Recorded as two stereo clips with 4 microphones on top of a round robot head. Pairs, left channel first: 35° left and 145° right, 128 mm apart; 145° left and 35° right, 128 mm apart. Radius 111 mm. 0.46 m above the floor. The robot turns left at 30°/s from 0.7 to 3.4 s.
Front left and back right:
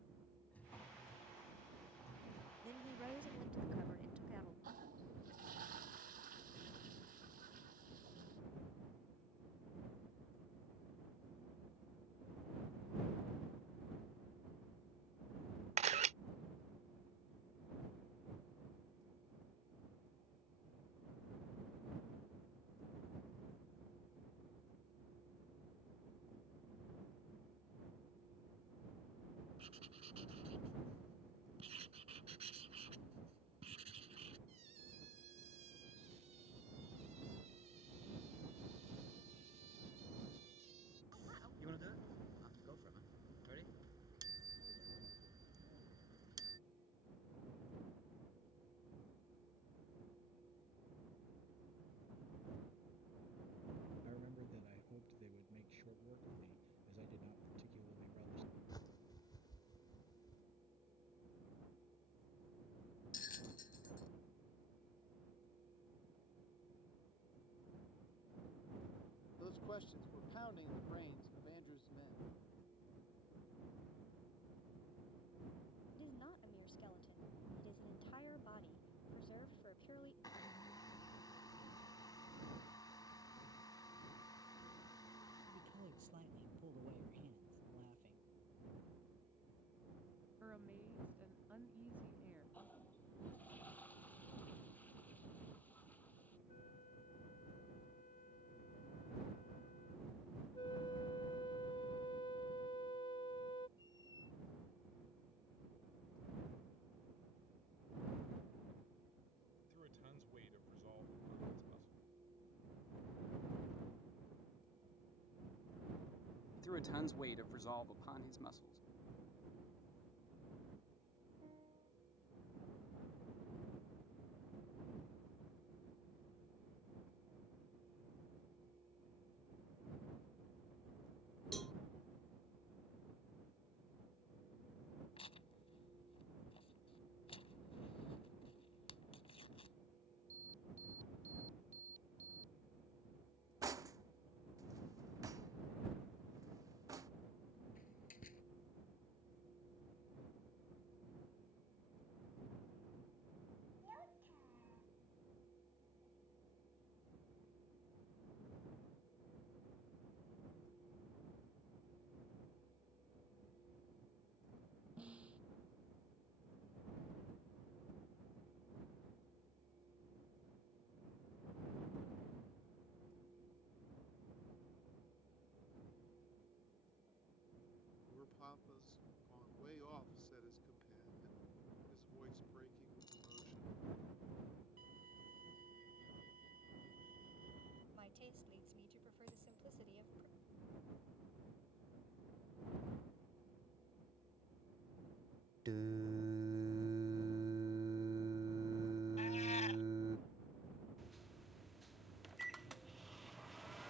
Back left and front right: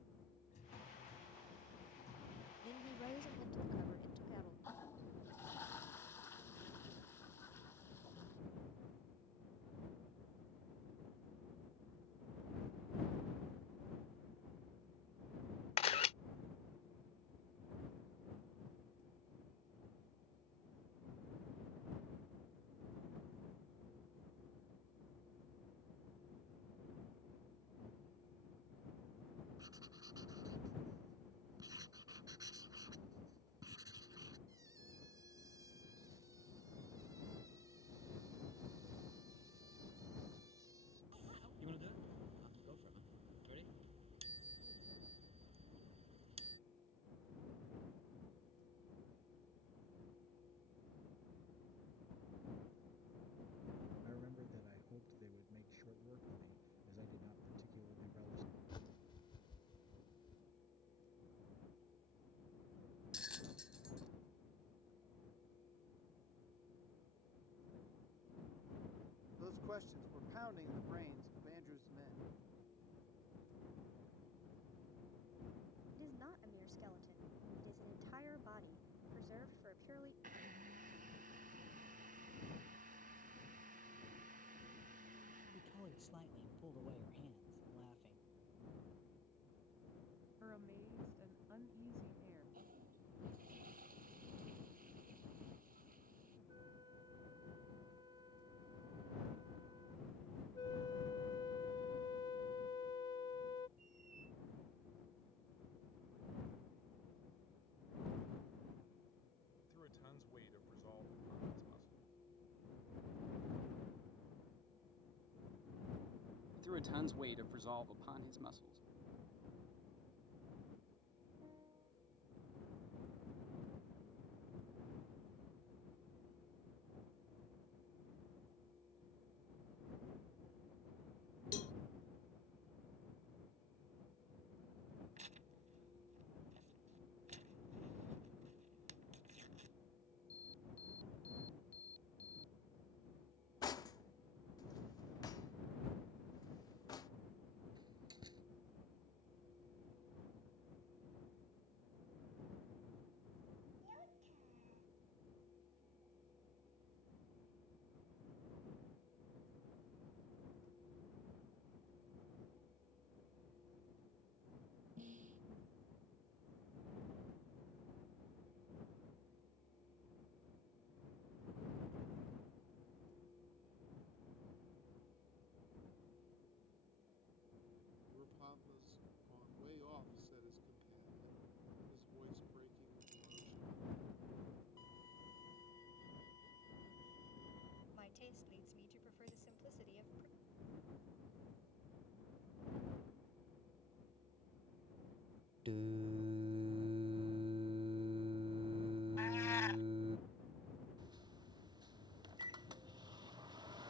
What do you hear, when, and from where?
0.5 s a drawer: 115° left; by 2.5 s 60° left
2.6 s a woman speaking: 165° left; by 4.5 s 145° left
4.6 s a toilet flushing: 145° right
15.8 s a camera shutter: 175° right
29.6 s writing: 100° right
34.5 s a squeak: 105° right
41.1 s a bicycle bell: 80° right
54.0 s a man speaking: 100° right
58.7 s a bird: 95° left
63.1 s a bell: 45° left
69.4 s a man speaking: 15° left
75.9 s a woman speaking: 15° left
80.2 s a blender: 25° right
85.5 s a man speaking: 125° right
90.4 s a woman speaking: 80° right
92.5 s a toilet flushing: 40° right
96.5 s a flute: 25° left
100.5 s a flute: 85° left
103.8 s a squeak: 20° right
109.6 s a man speaking: 155° right
116.6 s a man speaking: 5° right
121.4 s a piano: 95° right
131.5 s a cowbell: 125° left
135.2 s tearing paper: 10° right
140.3 s an alarm: 140° right
143.6 s cutlery clinking: 175° left
147.8 s a door slam: 20° left
153.8 s a child speaking: 65° right
165.0 s a snare drum: 60° right
178.1 s a man speaking: 45° right
183.0 s a clink: 20° right
184.8 s a violin: 150° right
187.9 s a woman speaking: 175° left
189.3 s a dropped coin: 65° right
195.7 s singing: 80° right
199.2 s a cat meowing: 70° left
201.0 s a microwave: 55° right